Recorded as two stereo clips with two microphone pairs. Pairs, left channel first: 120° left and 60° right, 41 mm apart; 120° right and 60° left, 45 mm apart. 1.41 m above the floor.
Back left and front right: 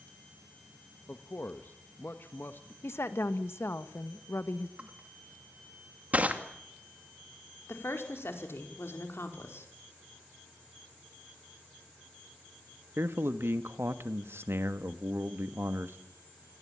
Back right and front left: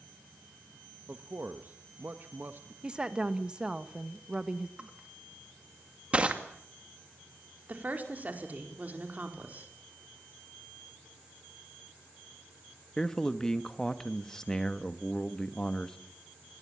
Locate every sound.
1.1 s a man speaking: 95° left, 1.3 m
2.8 s a woman speaking: 130° left, 1.7 m
4.8 s crushing: 5° right, 2.5 m
7.7 s a woman speaking: 110° left, 4.5 m
13.0 s a man speaking: 45° right, 1.8 m